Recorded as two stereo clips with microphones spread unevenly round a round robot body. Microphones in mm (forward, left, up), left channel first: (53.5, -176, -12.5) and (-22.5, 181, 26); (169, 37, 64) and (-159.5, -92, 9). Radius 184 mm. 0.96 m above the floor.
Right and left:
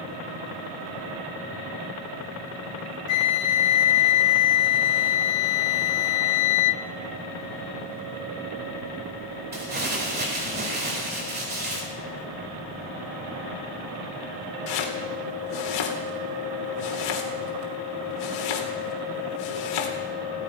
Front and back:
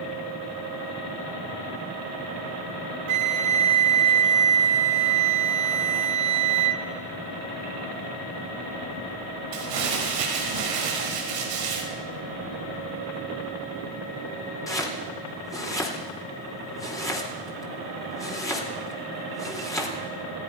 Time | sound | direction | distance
3.1 | a flute | 120° right | 1.2 m
9.5 | crumpling | 170° left | 5.5 m
14.7 | chopping | 60° right | 4 m